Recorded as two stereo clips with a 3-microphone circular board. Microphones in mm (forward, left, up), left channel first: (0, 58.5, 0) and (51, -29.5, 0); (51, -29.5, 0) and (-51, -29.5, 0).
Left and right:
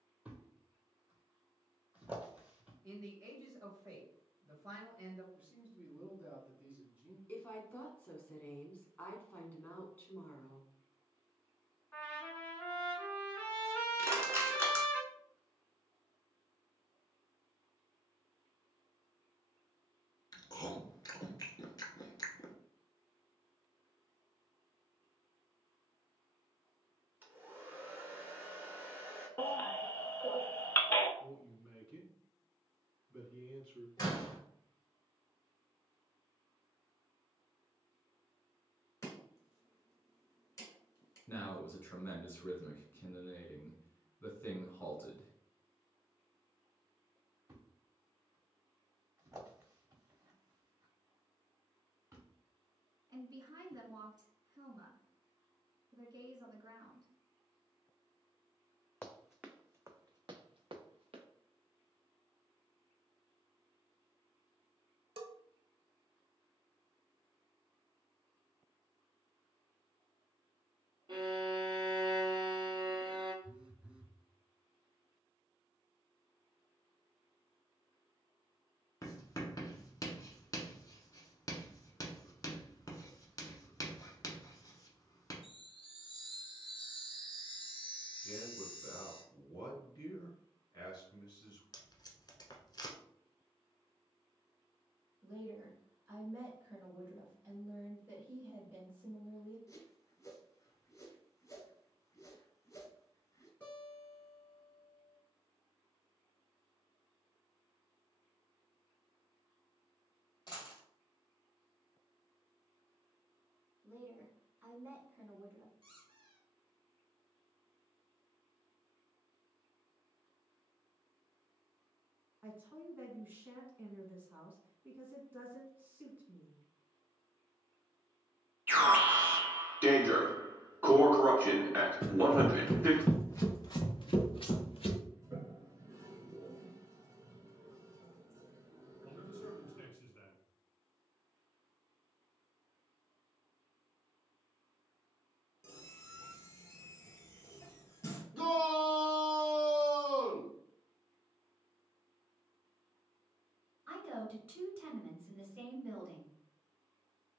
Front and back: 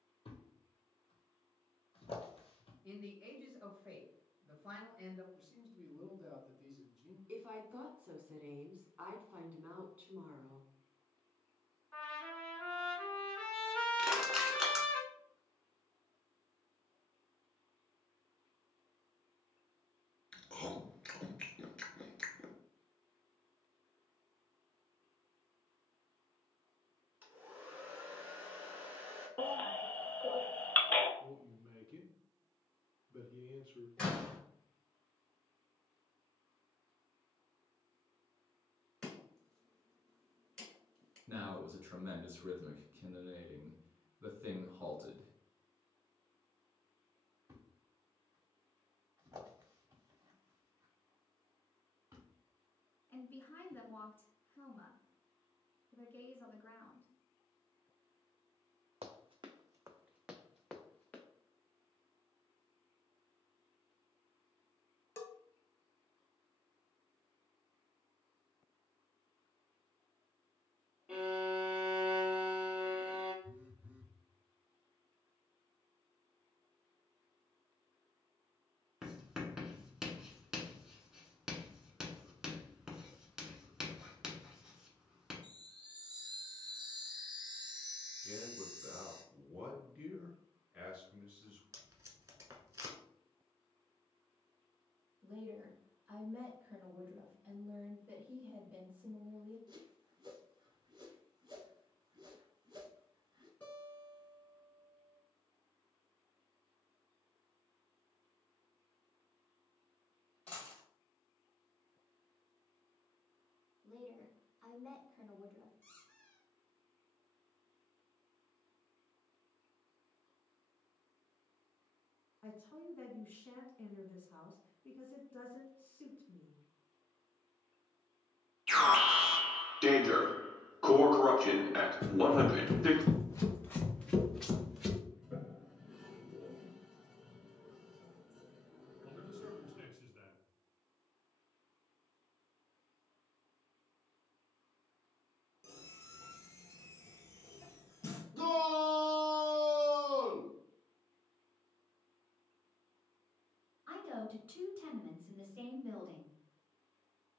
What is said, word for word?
In the ages of fate, the final end of... There seems to be little doubt that these are gene... If I thought so, said Ames, I'd find him out tomorrow. Won't you make him? But he answered, Now it was a tremendous rhythmic cannonading. The thing halted. And behind them walked Helma, with her gaze on the ground. And with that, what, dear? Asked Missus Later, I met Colonel Woodruff and learned that he had been similarly... Later, I met Colonel Woodruff. I tell you that you shan't enter this house because it doesn't suit me. Danger. Core corruption at one hundred fifty. Under the circumstances, then. Goal! I go to two tenements in the same building.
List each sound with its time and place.
0.2 s a thud: 15° left, 1.2 m
2.8 s a man speaking: 105° right, 1.8 m
5.3 s a man speaking: 100° right, 1.2 m
7.3 s a woman speaking: 150° left, 1.0 m
11.9 s a trumpet: 65° left, 1.7 m
14.0 s crushing: 95° right, 1.0 m
20.3 s chewing: 80° left, 0.9 m
27.2 s a hair dryer: 115° right, 1.0 m
29.4 s a baby crying: 65° left, 0.6 m
31.2 s a man speaking: 130° right, 1.7 m
34.0 s a door slam: 80° left, 1.9 m
39.0 s chopping: 80° left, 2 m
41.3 s a man speaking: 155° left, 1.2 m
47.5 s a thud: 120° right, 1.4 m
53.1 s a woman speaking: 55° right, 1.4 m
59.0 s running footsteps: 160° right, 0.7 m; by 61.2 s 70° right, 1.1 m
65.2 s a bell: 65° right, 0.6 m
71.1 s a violin: 100° right, 0.8 m
73.4 s a phone buzzing: 125° right, 0.5 m
79.0 s writing: 100° left, 1.0 m
85.4 s a chime: 140° left, 0.9 m
88.2 s a man speaking: 100° left, 2 m
91.7 s tape being pulled: 140° left, 0.9 m
95.2 s a woman speaking: 115° right, 1.6 m
99.7 s a whoosh: 165° left, 1.0 m
103.6 s a guitar: 60° left, 2 m
110.5 s a dropped coin: 75° left, 1.6 m
113.8 s a woman speaking: 95° right, 1.2 m
115.8 s a squeak: 65° right, 2 m
122.4 s a woman speaking: 35° right, 1.1 m
128.7 s an alarm: 100° right, 1.3 m
132.0 s running footsteps: 20° left, 1.2 m; by 135.0 s 100° left, 1.6 m
135.2 s a toilet flushing: 100° right, 0.8 m
139.0 s a man speaking: 115° left, 1.2 m
145.6 s a squeak: 60° left, 0.6 m
148.3 s a shout: 30° left, 1.6 m
153.9 s a woman speaking: 120° right, 1.8 m